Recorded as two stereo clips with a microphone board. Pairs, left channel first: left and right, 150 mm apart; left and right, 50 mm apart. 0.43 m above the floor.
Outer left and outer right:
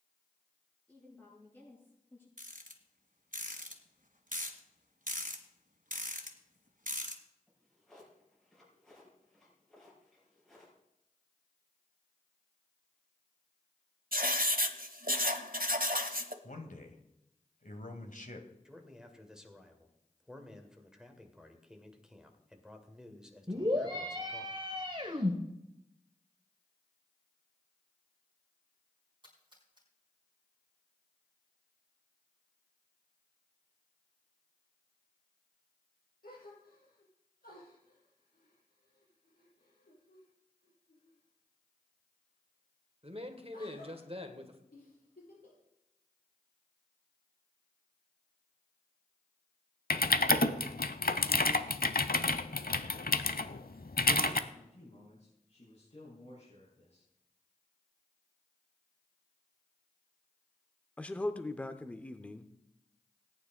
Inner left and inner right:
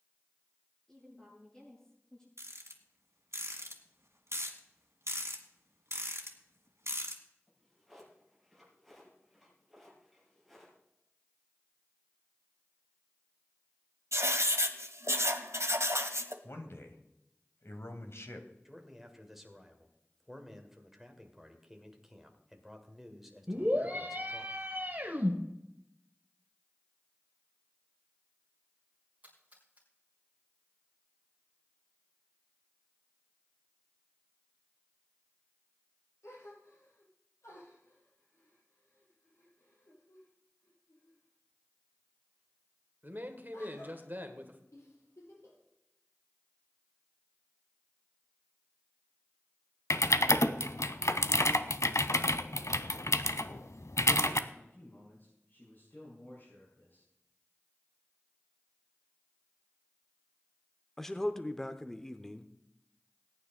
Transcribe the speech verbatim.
이른바 미게네스. One day, a Roman ship. Shortly after this arrival, four men from the trapping party came into camp and brought the news as to the whereabouts of Gaul. The man came in just then with a... She was still more sure of this. I should hope to be back in the evening.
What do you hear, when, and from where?
0.9 s a woman speaking: 10° left (ahead or behind), 8 m; by 2.3 s 15° left (ahead or behind), 8 m
2.4 s a rattle: 70° right (ahead or behind), 1.7 m
7.5 s a drawer: 5° left (ahead or behind), 6 m
14.1 s writing: 75° right (ahead or behind), 1.1 m
16.4 s a man speaking: 60° left (ahead or behind), 1.9 m
18.6 s a man speaking: 5° right (ahead or behind), 1.8 m
23.5 s a scream: 35° right (ahead or behind), 1.4 m
29.2 s a splash: 35° right (ahead or behind), 4.5 m
36.2 s a gasp: 80° left, 4.5 m
43.0 s a man speaking: 40° right (ahead or behind), 1.6 m
44.7 s a giggle: 75° left (ahead or behind), 6 m
49.9 s typing on a keyboard: 85° left, 0.7 m
54.5 s a man speaking: 50° left (ahead or behind), 4.5 m
61.0 s a man speaking: 10° left (ahead or behind), 0.7 m